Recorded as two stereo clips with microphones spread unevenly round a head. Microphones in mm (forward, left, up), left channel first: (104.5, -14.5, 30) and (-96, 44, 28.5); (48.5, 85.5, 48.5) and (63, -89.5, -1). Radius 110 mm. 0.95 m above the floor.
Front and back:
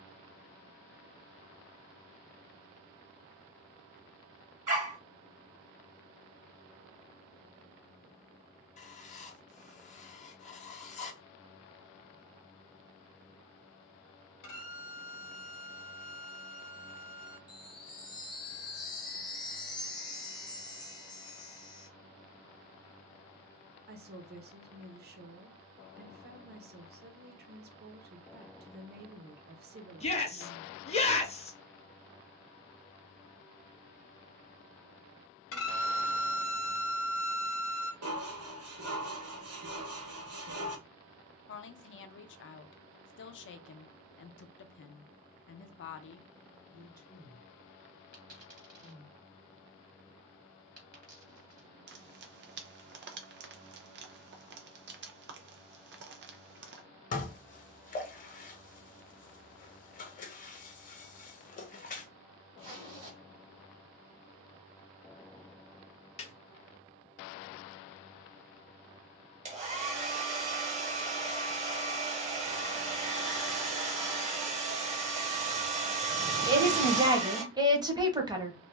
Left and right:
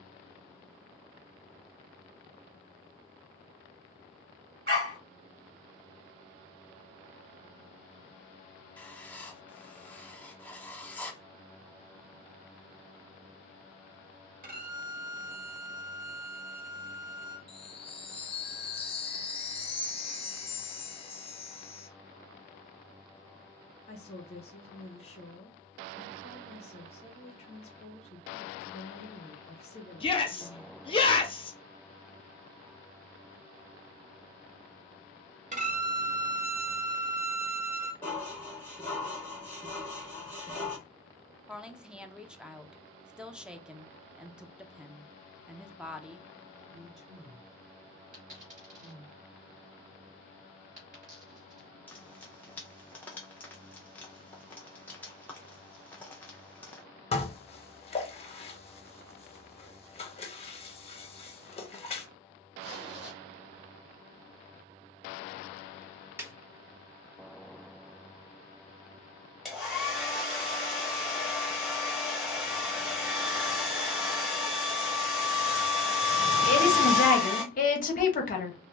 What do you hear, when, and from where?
4.7 s a dog barking: 140° right, 1.5 m
8.8 s writing: 5° right, 0.7 m
14.4 s a violin: 50° right, 0.8 m
17.5 s a chime: 35° left, 0.8 m
23.9 s a woman speaking: 160° left, 0.6 m
30.0 s a shout: 30° left, 0.8 m
35.5 s a violin: 30° right, 0.8 m
38.0 s dishes clattering: 175° left, 0.9 m
41.5 s a woman speaking: 10° right, 0.5 m
46.7 s a woman speaking: 165° right, 1.5 m
48.1 s a dropped coin: 145° right, 1.6 m
51.9 s frying: 175° right, 0.6 m
57.1 s dishes clattering: 35° left, 0.7 m
62.6 s a zipper: 130° right, 1.4 m
66.2 s a snare drum: 50° right, 0.7 m
69.5 s a hair dryer: 155° left, 0.8 m
76.4 s a woman speaking: 115° left, 0.8 m